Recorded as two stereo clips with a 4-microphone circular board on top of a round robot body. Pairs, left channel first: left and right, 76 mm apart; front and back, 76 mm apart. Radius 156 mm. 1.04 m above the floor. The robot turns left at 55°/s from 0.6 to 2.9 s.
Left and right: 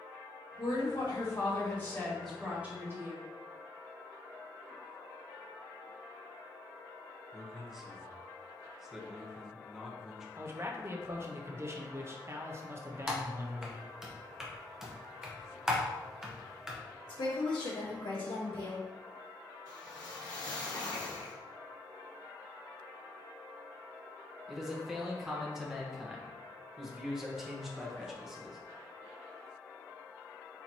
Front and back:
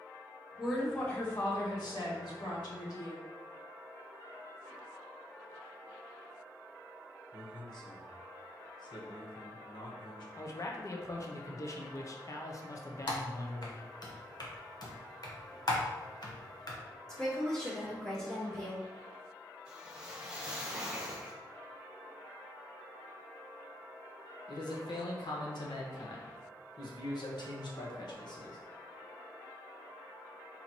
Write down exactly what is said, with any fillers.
Word of what her father had said was brought to Medea. "O Vincent," said Nathan, not venturing. I was rapidly approaching the condition in which Alice must abandon him on her way. Sprinkle with sugar, grated lemon peel. It is a failing common to mankind, whose views are tinged by prejudices.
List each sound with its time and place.
0.6 s a woman speaking: 95° left, 2 m; by 3.2 s 30° right, 2 m
7.3 s a man speaking: 5° right, 1.2 m
10.4 s a man speaking: 40° right, 0.8 m
13.1 s typing on a keyboard: 5° right, 1.1 m
17.1 s a woman speaking: 80° left, 1.9 m
19.7 s a whoosh: 105° left, 1.3 m
24.5 s a man speaking: 5° right, 1.4 m